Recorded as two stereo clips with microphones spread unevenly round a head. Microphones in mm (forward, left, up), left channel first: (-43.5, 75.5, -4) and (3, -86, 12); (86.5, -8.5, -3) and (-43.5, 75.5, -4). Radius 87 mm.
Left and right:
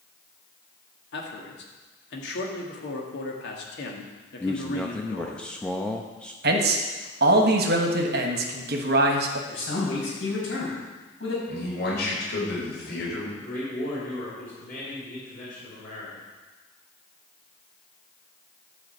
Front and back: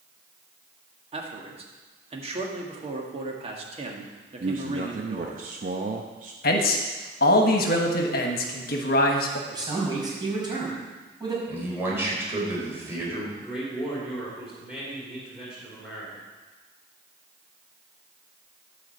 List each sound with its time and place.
1.1 s a man speaking: 100° left, 2 m
4.4 s a man speaking: 170° right, 0.7 m
6.4 s a man speaking: 50° right, 1.4 m
9.5 s a man speaking: 85° left, 5.5 m
11.5 s a man speaking: 70° left, 4.5 m
13.4 s a man speaking: 60° left, 4 m